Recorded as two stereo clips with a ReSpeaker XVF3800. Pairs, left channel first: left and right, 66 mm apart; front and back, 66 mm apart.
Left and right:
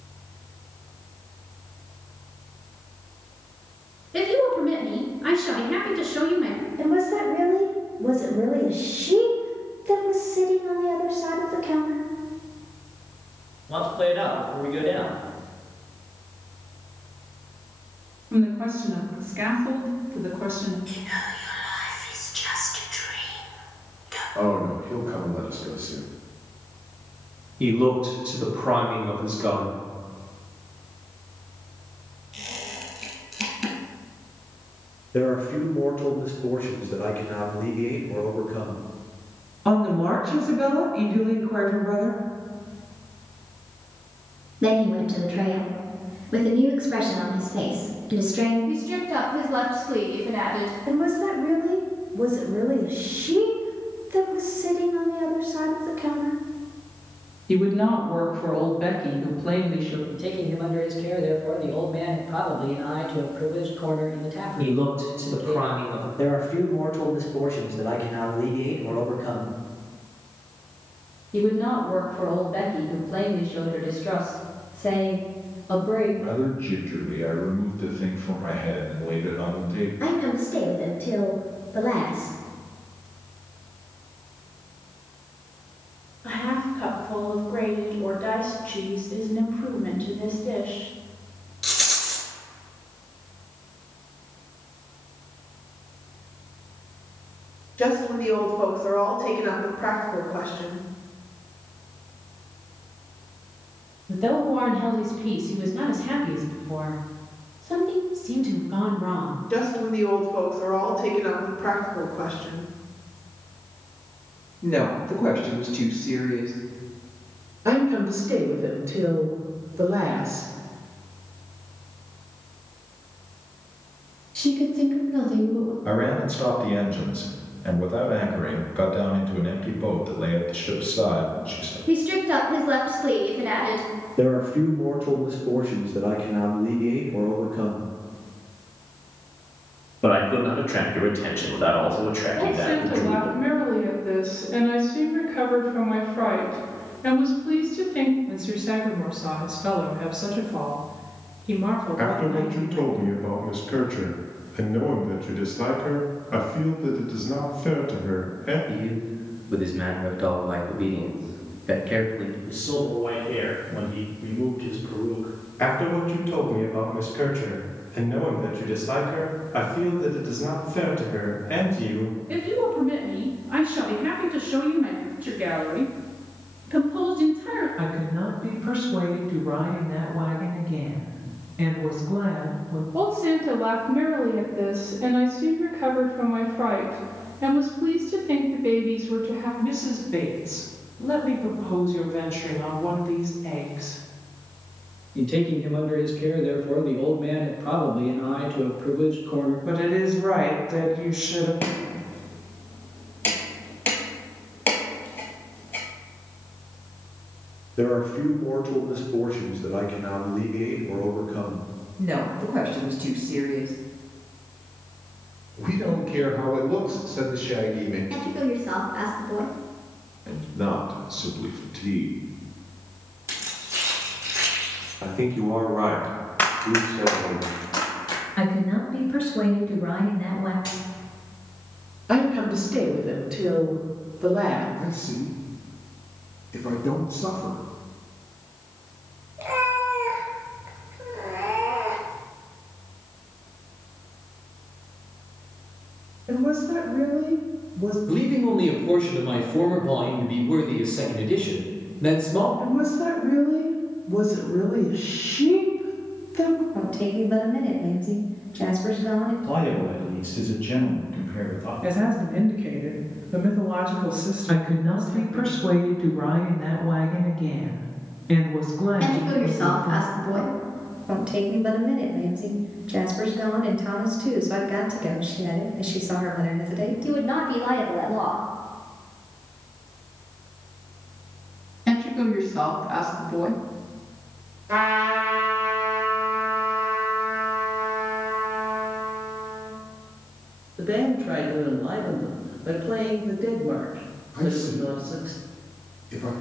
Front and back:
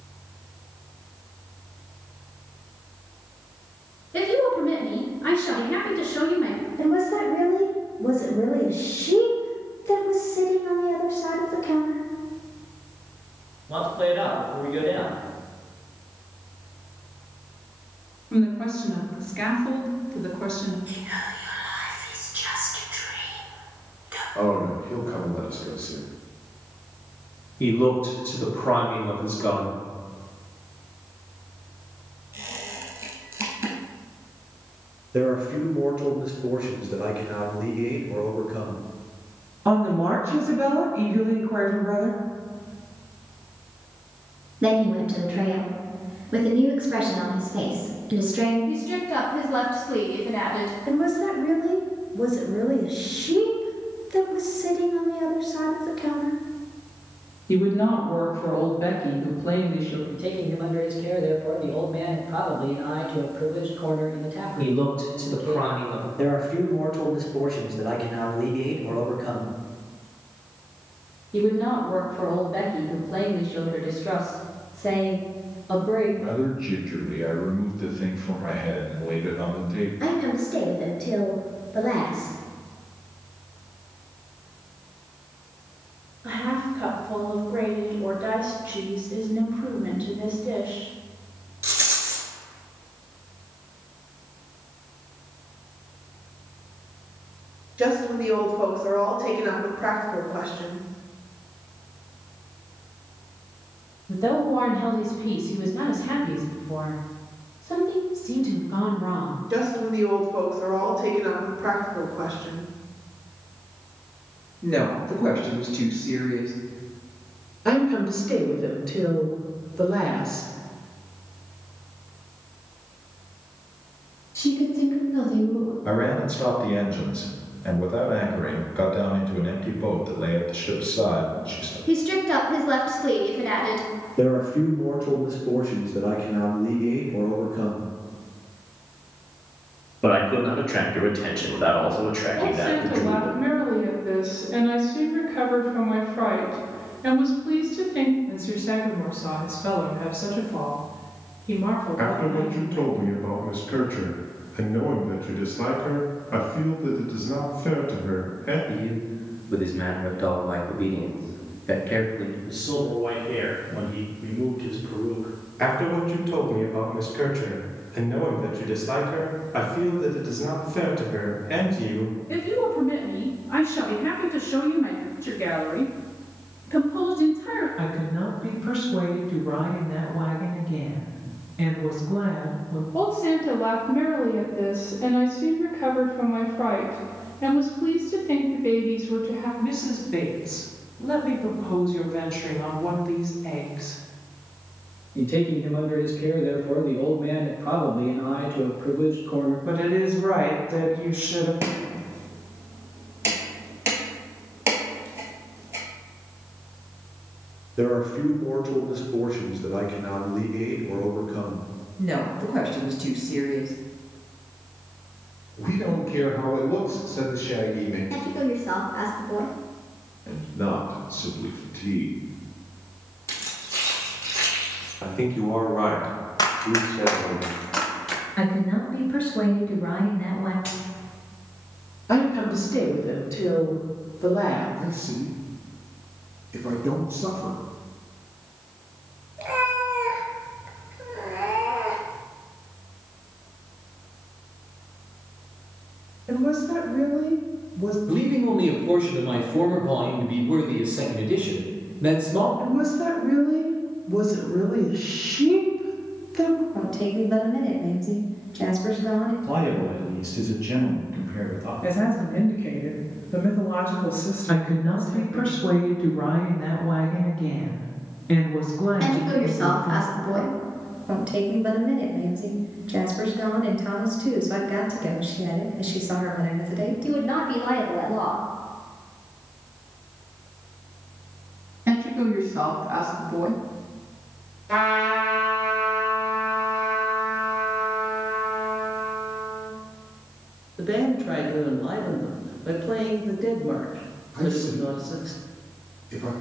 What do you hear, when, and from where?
4.1 s a woman speaking: 5° left, 1.8 m
6.8 s a woman speaking: 25° right, 1.8 m
13.7 s a man speaking: 170° left, 1.5 m
18.3 s a woman speaking: 70° right, 1.4 m
20.9 s whispering: 170° left, 1.2 m
24.4 s a man speaking: 60° right, 1.6 m
27.6 s a man speaking: 35° right, 1.4 m
32.3 s a squeak: straight behind, 1.2 m
35.1 s a man speaking: 120° left, 1.3 m
39.6 s a woman speaking: 175° right, 1.5 m
44.6 s a woman speaking: 140° right, 1.7 m
48.7 s a woman speaking: 55° right, 1.8 m
50.9 s a woman speaking: 95° right, 1.4 m
57.5 s a woman speaking: 15° left, 1.5 m
60.1 s a man speaking: 165° right, 1.3 m
64.6 s a man speaking: 60° right, 1.9 m
66.2 s a man speaking: 85° left, 1.5 m
71.3 s a woman speaking: 75° left, 1.8 m
76.2 s a man speaking: 105° left, 1.9 m
80.0 s a woman speaking: 75° left, 1.3 m
86.2 s a woman speaking: 130° left, 1.4 m
91.6 s a rattle: 175° left, 0.8 m
97.8 s a woman speaking: 125° left, 1.4 m
104.1 s a woman speaking: 5° right, 1.8 m
109.5 s a woman speaking: 125° left, 1.2 m
114.6 s a woman speaking: 60° left, 1.9 m
117.7 s a woman speaking: 80° right, 1.5 m
124.3 s a woman speaking: 20° left, 1.9 m
125.8 s a man speaking: 55° left, 1.3 m
131.9 s a woman speaking: 65° right, 1.1 m
134.2 s a man speaking: 50° right, 1.9 m
140.0 s a man speaking: 75° left, 1.5 m
142.3 s a woman speaking: 115° left, 1.7 m
148.3 s a woman speaking: 20° right, 1.5 m
152.0 s a man speaking: 30° left, 1.4 m
158.7 s a man speaking: 30° right, 1.3 m
162.4 s a man speaking: 80° left, 1.2 m
165.6 s a man speaking: 80° left, 1.9 m
172.3 s a woman speaking: 35° right, 1.8 m
177.8 s a woman speaking: 110° right, 1.6 m
182.9 s a woman speaking: 45° right, 1.9 m
189.6 s a woman speaking: 75° left, 1.8 m
195.2 s a man speaking: 20° left, 1.6 m
199.7 s a woman speaking: 160° right, 1.3 m
201.6 s chopping: 140° left, 1.1 m
207.8 s a man speaking: 95° left, 1.4 m
212.0 s a woman speaking: 100° right, 1.6 m
215.6 s a man speaking: 20° right, 2.0 m
218.1 s a woman speaking: 25° right, 1.5 m
220.3 s a man speaking: 10° right, 1.4 m
223.3 s keys jangling: 45° right, 1.9 m
225.0 s a man speaking: 70° right, 1.6 m
226.4 s running footsteps: 25° left, 0.9 m; by 228.2 s 90° left, 1.3 m
228.4 s a woman speaking: 50° left, 1.5 m
230.7 s a dropped coin: 80° left, 1.9 m
232.1 s a woman speaking: 15° right, 1.6 m
234.8 s a man speaking: 130° left, 1.9 m
239.4 s a cat meowing: 120° right, 0.9 m
246.3 s a woman speaking: 95° right, 1.5 m
248.1 s a man speaking: 145° left, 1.2 m
252.6 s a woman speaking: 90° left, 1.5 m
256.7 s a woman speaking: 80° left, 1.8 m
259.4 s a man speaking: 115° left, 1.7 m
261.8 s a woman speaking: 30° right, 1.3 m
264.5 s a woman speaking: 25° left, 1.1 m
269.0 s a woman speaking: 75° left, 1.4 m
271.1 s a woman speaking: 135° right, 1.2 m
277.0 s a woman speaking: 60° left, 1.5 m
281.9 s a woman speaking: 165° left, 1.2 m
284.7 s a trumpet: 80° right, 2.0 m
290.8 s a woman speaking: 95° right, 1.3 m
294.3 s a man speaking: 60° left, 1.8 m